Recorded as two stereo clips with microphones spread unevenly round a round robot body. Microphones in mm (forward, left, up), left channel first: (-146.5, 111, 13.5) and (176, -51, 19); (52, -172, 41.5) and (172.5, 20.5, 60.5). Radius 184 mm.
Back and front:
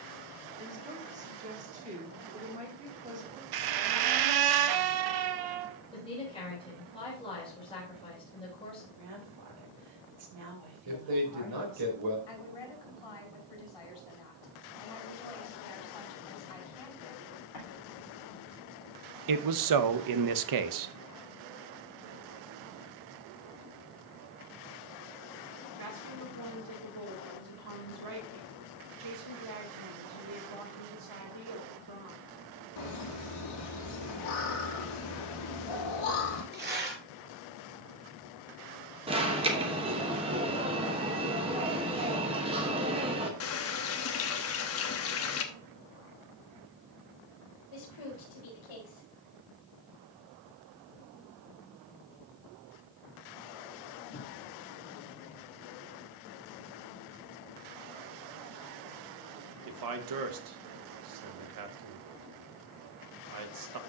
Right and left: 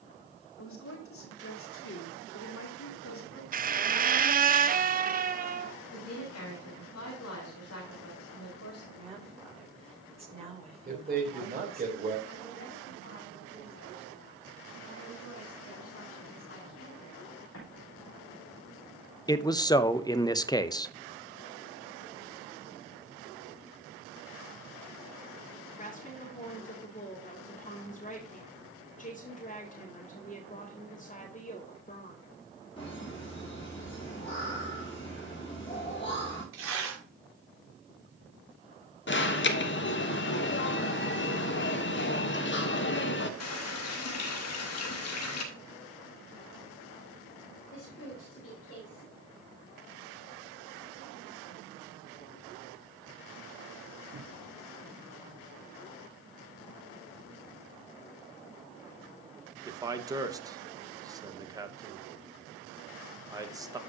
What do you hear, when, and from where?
0.6 s a woman speaking: 100° right, 2 m
3.5 s a squeak: straight ahead, 0.7 m
5.9 s a woman speaking: 130° right, 3.5 m
8.9 s a woman speaking: 10° right, 3.5 m
10.8 s a man speaking: 5° left, 3.5 m
12.3 s a woman speaking: 175° left, 5 m
17.5 s an explosion: 160° right, 4 m
19.3 s a man speaking: 50° right, 0.7 m
25.8 s a woman speaking: 65° right, 2 m
32.8 s laughter: 165° left, 2.5 m
36.5 s tearing paper: 35° left, 4.5 m
39.1 s an alarm: 100° right, 1.0 m
43.4 s a running tap: 150° right, 0.9 m
47.7 s a woman speaking: 175° right, 4.5 m
54.1 s a cupboard door: 100° left, 1.2 m
59.6 s a man speaking: 20° right, 1.3 m